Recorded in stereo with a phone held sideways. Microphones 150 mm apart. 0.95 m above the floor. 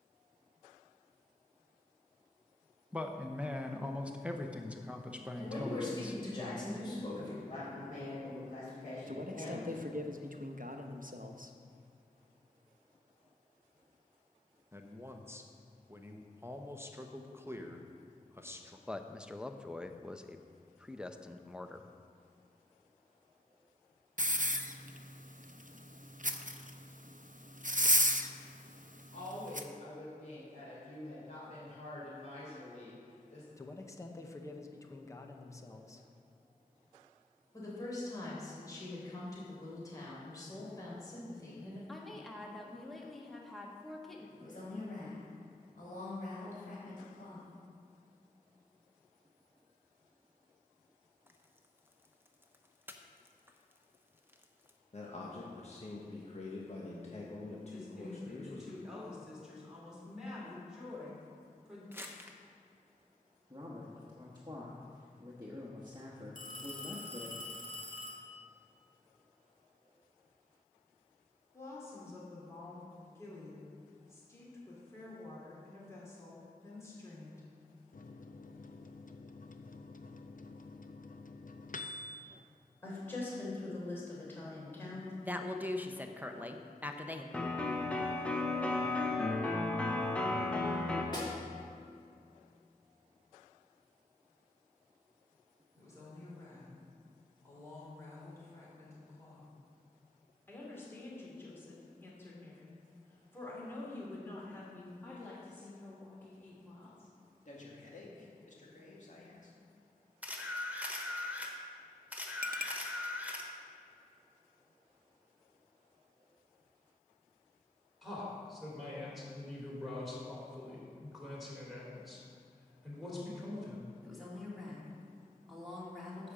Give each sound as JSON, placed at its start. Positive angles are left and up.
{"t": 2.9, "sound": "a man speaking", "side_deg": -10, "distance_m": 0.7}
{"t": 5.4, "sound": "a man speaking", "side_deg": 30, "distance_m": 4.0}
{"t": 7.4, "sound": "a man speaking", "side_deg": 45, "distance_m": 4.0}
{"t": 9.1, "sound": "a man speaking", "side_deg": -65, "distance_m": 0.8}
{"t": 14.7, "sound": "a man speaking", "side_deg": -15, "distance_m": 0.8}
{"t": 18.9, "sound": "a man speaking", "side_deg": -5, "distance_m": 0.5}
{"t": 24.2, "sound": "a hiss", "side_deg": -60, "distance_m": 0.5}
{"t": 29.1, "sound": "a woman speaking", "side_deg": 50, "distance_m": 3.0}
{"t": 33.6, "sound": "a man speaking", "side_deg": 20, "distance_m": 0.8}
{"t": 37.5, "sound": "a woman speaking", "side_deg": 20, "distance_m": 3.0}
{"t": 41.9, "sound": "a woman speaking", "side_deg": 0, "distance_m": 1.4}
{"t": 44.4, "sound": "a woman speaking", "side_deg": 65, "distance_m": 4.0}
{"t": 51.3, "sound": "frying", "side_deg": -15, "distance_m": 0.7}
{"t": 54.9, "sound": "a man speaking", "side_deg": 45, "distance_m": 1.2}
{"t": 57.7, "sound": "a woman speaking", "side_deg": -5, "distance_m": 3.0}
{"t": 61.9, "sound": "crumpling", "side_deg": -15, "distance_m": 0.8}
{"t": 63.5, "sound": "a man speaking", "side_deg": -25, "distance_m": 1.1}
{"t": 66.3, "sound": "a phone ringing", "side_deg": 60, "distance_m": 1.8}
{"t": 71.5, "sound": "a woman speaking", "side_deg": 20, "distance_m": 3.0}
{"t": 77.9, "sound": "a microwave", "side_deg": 60, "distance_m": 0.5}
{"t": 82.8, "sound": "a woman speaking", "side_deg": 15, "distance_m": 3.5}
{"t": 85.2, "sound": "a woman speaking", "side_deg": -10, "distance_m": 0.7}
{"t": 87.3, "sound": "a piano", "side_deg": 10, "distance_m": 1.0}
{"t": 91.1, "sound": "a snare drum", "side_deg": 30, "distance_m": 2.0}
{"t": 95.8, "sound": "a woman speaking", "side_deg": 20, "distance_m": 4.0}
{"t": 100.5, "sound": "a woman speaking", "side_deg": 15, "distance_m": 2.5}
{"t": 105.0, "sound": "a woman speaking", "side_deg": 15, "distance_m": 1.4}
{"t": 107.5, "sound": "a man speaking", "side_deg": 55, "distance_m": 2.0}
{"t": 110.2, "sound": "a camera shutter", "side_deg": -10, "distance_m": 1.1}
{"t": 112.4, "sound": "a clink", "side_deg": -70, "distance_m": 0.6}
{"t": 118.0, "sound": "a man speaking", "side_deg": 0, "distance_m": 3.0}
{"t": 124.0, "sound": "a woman speaking", "side_deg": 0, "distance_m": 2.5}